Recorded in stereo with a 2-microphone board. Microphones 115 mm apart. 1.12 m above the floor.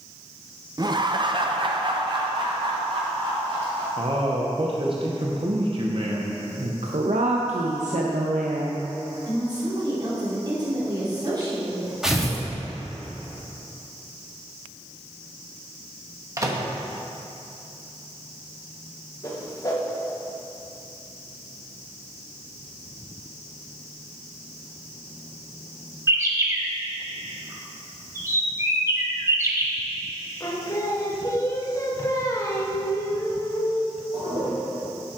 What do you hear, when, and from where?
0.8 s laughter: 35° right (ahead or behind), 0.6 m; by 3.9 s 45° right (ahead or behind), 2 m
4.0 s a man speaking: 50° right (ahead or behind), 1.0 m
6.8 s a woman speaking: 85° right, 0.7 m
9.3 s a woman speaking: 40° right (ahead or behind), 2.5 m
12.0 s tearing paper: 5° right (ahead or behind), 1.9 m
16.4 s a microwave: 30° right (ahead or behind), 1.1 m
19.2 s a whoosh: 30° left (ahead or behind), 1.3 m
26.1 s a bird: 25° right (ahead or behind), 1.1 m
30.4 s singing: 30° left (ahead or behind), 0.8 m
34.1 s a toilet flushing: 55° right (ahead or behind), 2.5 m